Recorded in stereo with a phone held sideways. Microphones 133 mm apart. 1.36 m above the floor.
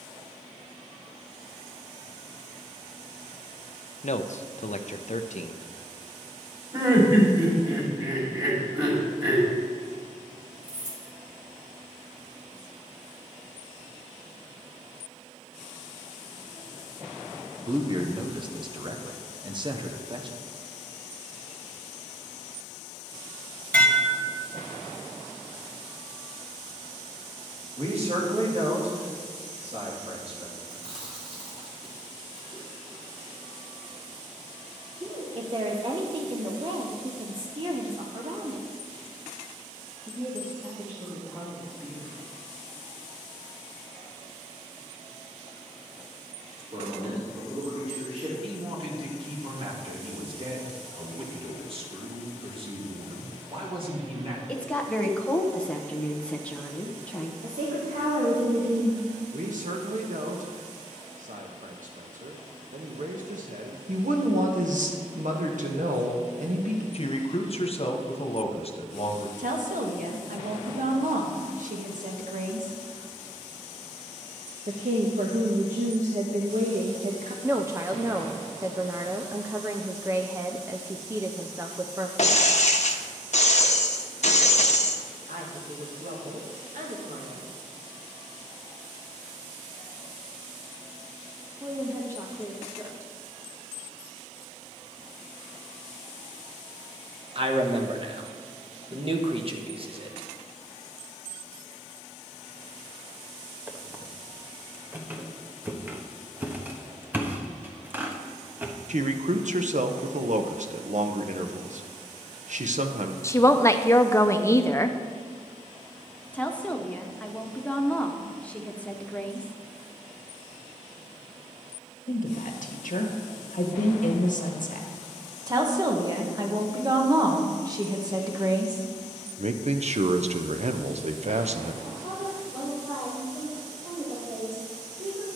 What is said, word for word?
Notes to Lecture thirteen. Bluebeard noticed this directly and sent her to fetch it. We certainly don't, sighed Prince. If there is anything in the way, he can steer himself around it. He made a strategy target for you. For a minute, the little creature ship. He wanted to keep him after he was dead. A wicked old screw pursued him. Why wasn't he mad? It's got very cold this afternoon, said Johnny, trying to. A sacred power is in the demon. We certainly don't, sighed Frank Spencer. Then he raised his head. He wouldn't want his mother to know, and he, she recruits herself with a locust at longer. Tell Sylvia I won't be gone long, she had said to Grace. The king for whom the Jews had been waiting had come. No, child, no, said Bernardo, uncovering his gray head as he seated himself with Bertha. I think he was welcome. I'm just wondering. William Henshaw cleared his throat. I remember now. The new creature uses it. She recruits herself with a locust at longer intervals. She sometimes... She won't let you're going either. Tell Sylvia I won't be gone long, she had said to Grace. Think of that, teacher. I've been in the sunset. Tell Sylvia I won't be gone long, she had said to Grace. Make things sure as to their animals they fasten it.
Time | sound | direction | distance
4.0 | a man speaking | 60° left (ahead or behind) | 0.6 m
6.7 | laughter | 30° right (ahead or behind) | 4 m
10.6 | keys jangling | 70° right (ahead or behind) | 3 m
17.6 | a man speaking | 35° right (ahead or behind) | 1.0 m
23.7 | dishes clattering | 10° left (ahead or behind) | 1.9 m
27.8 | a man speaking | 50° right (ahead or behind) | 2.5 m
30.7 | chewing | 45° right (ahead or behind) | 3.5 m
35.4 | a woman speaking | 40° right (ahead or behind) | 0.9 m
40.1 | a woman speaking | 15° right (ahead or behind) | 1.8 m
46.7 | a man speaking | 55° right (ahead or behind) | 4 m
48.4 | a man speaking | 45° right (ahead or behind) | 2.5 m
54.5 | a woman speaking | 10° left (ahead or behind) | 1.0 m
57.4 | a woman speaking | 75° right (ahead or behind) | 2 m
59.3 | a man speaking | 75° right (ahead or behind) | 1.1 m
63.9 | a woman speaking | 70° right (ahead or behind) | 1.2 m
66.9 | a man speaking | 50° left (ahead or behind) | 1.1 m
69.4 | a woman speaking | 75° right (ahead or behind) | 1.4 m
74.7 | a woman speaking | 70° right (ahead or behind) | 1.0 m
77.4 | a woman speaking | 20° right (ahead or behind) | 0.5 m
82.2 | breaking glass | 60° left (ahead or behind) | 0.9 m
85.3 | a woman speaking | 80° right | 1.8 m
91.6 | a woman speaking | 20° right (ahead or behind) | 1.7 m
97.3 | a man speaking | 45° right (ahead or behind) | 1.1 m
103.7 | a squeak | 15° right (ahead or behind) | 1.0 m
108.9 | a man speaking | 65° right (ahead or behind) | 0.8 m
113.2 | a woman speaking | 20° left (ahead or behind) | 0.6 m
116.3 | a woman speaking | 10° left (ahead or behind) | 1.0 m
122.1 | a woman speaking | 75° left (ahead or behind) | 1.3 m
125.5 | a woman speaking | 30° right (ahead or behind) | 1.4 m
129.4 | a man speaking | 55° right (ahead or behind) | 0.6 m
131.8 | a woman speaking | 85° right | 3.5 m